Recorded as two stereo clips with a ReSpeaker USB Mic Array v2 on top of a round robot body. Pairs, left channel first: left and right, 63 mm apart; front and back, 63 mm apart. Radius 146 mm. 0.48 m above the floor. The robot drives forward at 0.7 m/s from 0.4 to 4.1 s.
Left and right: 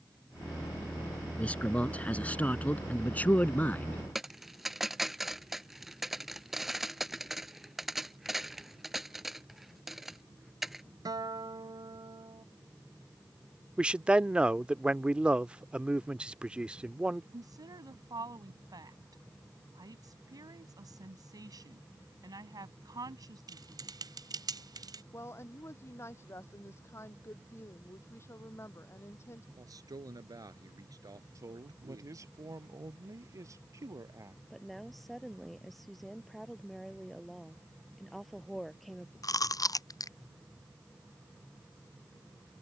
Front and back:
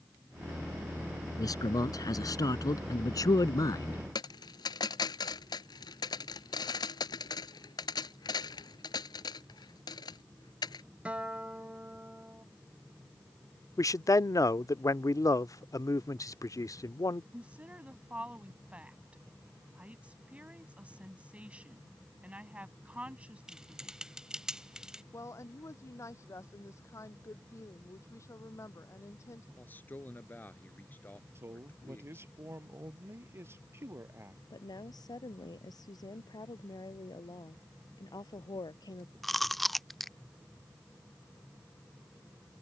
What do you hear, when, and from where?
1.4 s a man speaking: 20° left; by 4.0 s 25° left
4.2 s a dropped coin: 5° right
11.1 s a guitar: 110° right
13.8 s a man speaking: 20° right
17.3 s a woman speaking: 110° right
23.5 s typing on a keyboard: 100° right
25.1 s a woman speaking: 40° left
29.6 s a man speaking: 65° right
31.4 s a man speaking: 130° right
34.5 s a woman speaking: straight ahead
39.2 s chewing: 85° left